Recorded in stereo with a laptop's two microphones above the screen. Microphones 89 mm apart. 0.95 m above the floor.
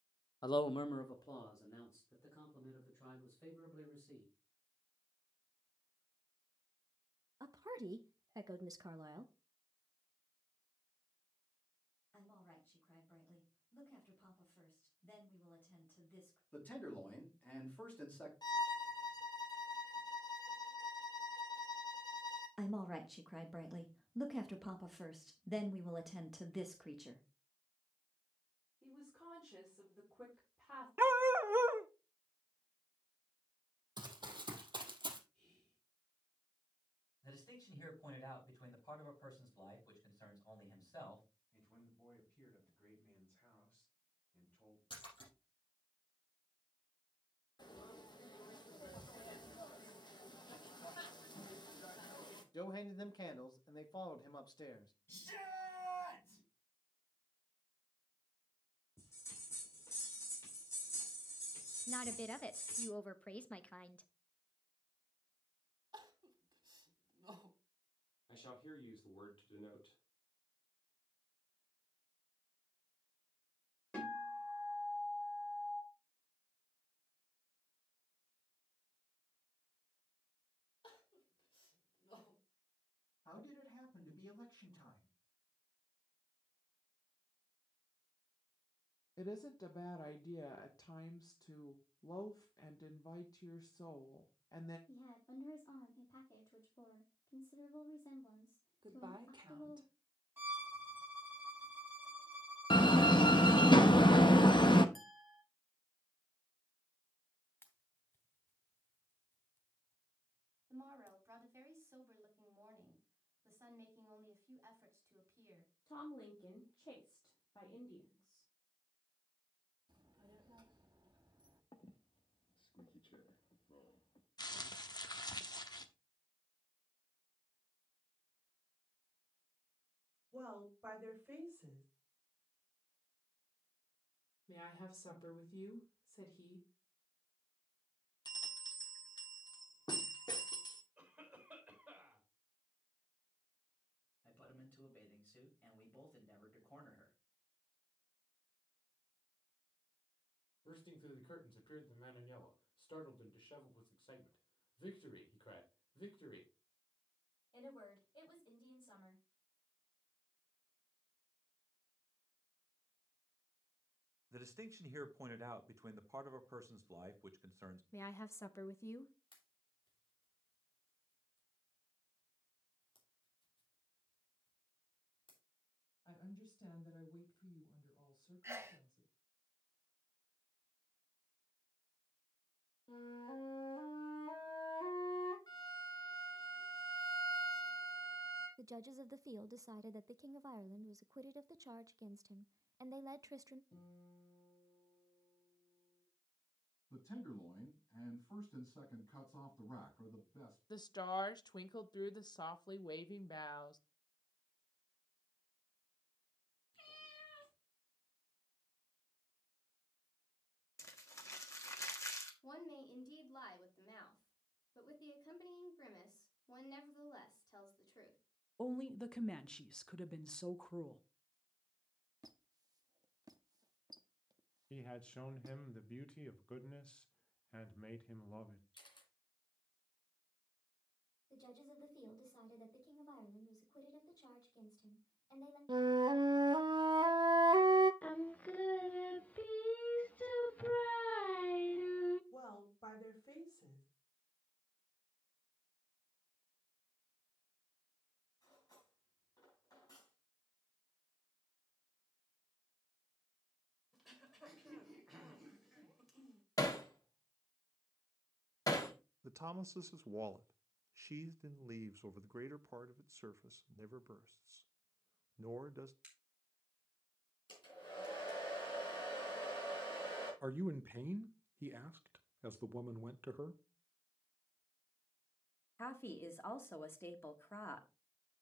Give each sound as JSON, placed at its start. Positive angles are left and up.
{"t": 0.4, "sound": "a man speaking", "side_deg": 45, "distance_m": 0.6}
{"t": 7.4, "sound": "a woman speaking", "side_deg": -45, "distance_m": 0.5}
{"t": 12.1, "sound": "a woman speaking", "side_deg": 20, "distance_m": 4.5}
{"t": 16.5, "sound": "a man speaking", "side_deg": 15, "distance_m": 2.5}
{"t": 18.4, "sound": "a violin", "side_deg": 50, "distance_m": 1.7}
{"t": 22.6, "sound": "a woman speaking", "side_deg": 0, "distance_m": 0.7}
{"t": 28.8, "sound": "a woman speaking", "side_deg": -5, "distance_m": 3.0}
{"t": 31.0, "sound": "a dog barking", "side_deg": -25, "distance_m": 0.7}
{"t": 34.0, "sound": "running footsteps", "side_deg": -50, "distance_m": 1.8}
{"t": 35.3, "sound": "whispering", "side_deg": 5, "distance_m": 3.0}
{"t": 37.2, "sound": "a man speaking", "side_deg": 45, "distance_m": 6.5}
{"t": 41.5, "sound": "a man speaking", "side_deg": 20, "distance_m": 4.5}
{"t": 44.9, "sound": "a splash", "side_deg": 65, "distance_m": 4.5}
{"t": 47.6, "sound": "frying", "side_deg": 55, "distance_m": 1.2}
{"t": 52.5, "sound": "a man speaking", "side_deg": 50, "distance_m": 1.1}
{"t": 55.1, "sound": "a shout", "side_deg": 25, "distance_m": 5.5}
{"t": 59.0, "sound": "a bell", "side_deg": 30, "distance_m": 2.5}
{"t": 61.9, "sound": "a woman speaking", "side_deg": 15, "distance_m": 0.9}
{"t": 65.9, "sound": "crying", "side_deg": -55, "distance_m": 2.0}
{"t": 68.3, "sound": "a man speaking", "side_deg": 70, "distance_m": 2.5}
{"t": 73.9, "sound": "a guitar", "side_deg": 15, "distance_m": 3.5}
{"t": 80.8, "sound": "crying", "side_deg": 85, "distance_m": 4.0}
{"t": 83.2, "sound": "a man speaking", "side_deg": 50, "distance_m": 6.0}
{"t": 89.2, "sound": "a woman speaking", "side_deg": 45, "distance_m": 0.9}
{"t": 94.9, "sound": "a woman speaking", "side_deg": 50, "distance_m": 2.5}
{"t": 98.8, "sound": "a woman speaking", "side_deg": -60, "distance_m": 1.6}
{"t": 100.4, "sound": "a violin", "side_deg": -25, "distance_m": 1.7}
{"t": 102.7, "sound": "a door slam", "side_deg": 60, "distance_m": 0.7}
{"t": 105.0, "sound": "a clink", "side_deg": 5, "distance_m": 1.0}
{"t": 107.6, "sound": "a pop", "side_deg": 30, "distance_m": 2.5}
{"t": 110.7, "sound": "a woman speaking", "side_deg": -30, "distance_m": 2.5}
{"t": 115.9, "sound": "a woman speaking", "side_deg": 50, "distance_m": 1.9}
{"t": 119.9, "sound": "a child speaking", "side_deg": -55, "distance_m": 1.4}
{"t": 121.7, "sound": "a squeak", "side_deg": 65, "distance_m": 1.0}
{"t": 124.4, "sound": "crumpling", "side_deg": 50, "distance_m": 0.9}
{"t": 130.3, "sound": "a woman speaking", "side_deg": -15, "distance_m": 3.5}
{"t": 134.5, "sound": "a woman speaking", "side_deg": 70, "distance_m": 3.0}
{"t": 138.2, "sound": "a bell", "side_deg": 50, "distance_m": 1.3}
{"t": 141.0, "sound": "a cough", "side_deg": -10, "distance_m": 4.0}
{"t": 144.2, "sound": "a man speaking", "side_deg": 20, "distance_m": 4.0}
{"t": 150.7, "sound": "a man speaking", "side_deg": 65, "distance_m": 3.0}
{"t": 157.5, "sound": "a woman speaking", "side_deg": 65, "distance_m": 5.5}
{"t": 164.3, "sound": "a man speaking", "side_deg": -35, "distance_m": 1.2}
{"t": 167.9, "sound": "a woman speaking", "side_deg": 30, "distance_m": 0.7}
{"t": 169.3, "sound": "a pop", "side_deg": 70, "distance_m": 3.0}
{"t": 176.1, "sound": "a woman speaking", "side_deg": 50, "distance_m": 4.5}
{"t": 178.4, "sound": "a sneeze", "side_deg": -30, "distance_m": 0.7}
{"t": 182.9, "sound": "a flute", "side_deg": 70, "distance_m": 1.9}
{"t": 185.5, "sound": "a violin", "side_deg": 50, "distance_m": 3.5}
{"t": 188.6, "sound": "a woman speaking", "side_deg": -40, "distance_m": 0.5}
{"t": 193.7, "sound": "a guitar", "side_deg": 60, "distance_m": 6.5}
{"t": 196.9, "sound": "a man speaking", "side_deg": 40, "distance_m": 6.5}
{"t": 200.7, "sound": "a woman speaking", "side_deg": 50, "distance_m": 0.6}
{"t": 206.7, "sound": "a cat meowing", "side_deg": 75, "distance_m": 4.0}
{"t": 210.8, "sound": "crumpling", "side_deg": 35, "distance_m": 1.4}
{"t": 212.4, "sound": "a woman speaking", "side_deg": 45, "distance_m": 1.9}
{"t": 218.6, "sound": "a woman speaking", "side_deg": 10, "distance_m": 0.7}
{"t": 222.2, "sound": "a squeak", "side_deg": -45, "distance_m": 0.6}
{"t": 224.7, "sound": "a man speaking", "side_deg": 10, "distance_m": 0.8}
{"t": 228.7, "sound": "a camera shutter", "side_deg": 65, "distance_m": 2.0}
{"t": 231.3, "sound": "a woman speaking", "side_deg": 45, "distance_m": 6.0}
{"t": 235.7, "sound": "a flute", "side_deg": -55, "distance_m": 0.5}
{"t": 238.0, "sound": "singing", "side_deg": 15, "distance_m": 0.6}
{"t": 242.3, "sound": "a woman speaking", "side_deg": 55, "distance_m": 3.5}
{"t": 248.4, "sound": "cutlery clinking", "side_deg": 45, "distance_m": 4.0}
{"t": 253.9, "sound": "throat clearing", "side_deg": 0, "distance_m": 2.0}
{"t": 256.6, "sound": "hammering", "side_deg": 40, "distance_m": 1.3}
{"t": 259.2, "sound": "a man speaking", "side_deg": -35, "distance_m": 0.5}
{"t": 266.0, "sound": "a crack", "side_deg": -15, "distance_m": 3.0}
{"t": 267.5, "sound": "a hair dryer", "side_deg": 60, "distance_m": 4.0}
{"t": 270.4, "sound": "a man speaking", "side_deg": -25, "distance_m": 0.5}
{"t": 275.8, "sound": "a woman speaking", "side_deg": 30, "distance_m": 1.6}